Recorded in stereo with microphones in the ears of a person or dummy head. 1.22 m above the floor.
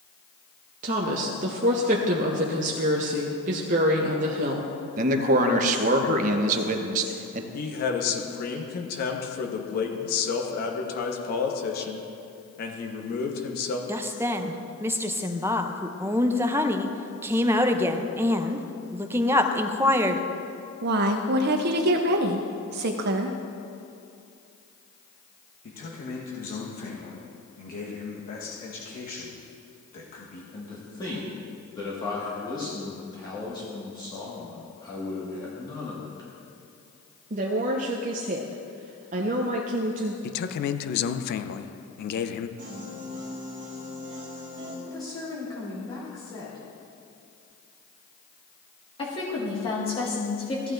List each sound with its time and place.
0.8 s a woman speaking: 40° right (ahead or behind), 0.7 m
5.0 s a man speaking: 40° right (ahead or behind), 0.9 m
7.5 s a man speaking: 55° left (ahead or behind), 0.9 m
13.9 s a woman speaking: 10° right (ahead or behind), 0.6 m
20.8 s a woman speaking: 60° right (ahead or behind), 0.7 m
25.6 s a man speaking: 40° left (ahead or behind), 1.2 m
30.5 s a man speaking: 20° left (ahead or behind), 1.7 m
37.3 s a woman speaking: 45° right (ahead or behind), 0.6 m
40.2 s a man speaking: 60° left (ahead or behind), 0.6 m
42.6 s a piano: 45° right (ahead or behind), 1.9 m
44.9 s a woman speaking: 20° left (ahead or behind), 3.5 m
49.0 s a woman speaking: 25° left (ahead or behind), 1.8 m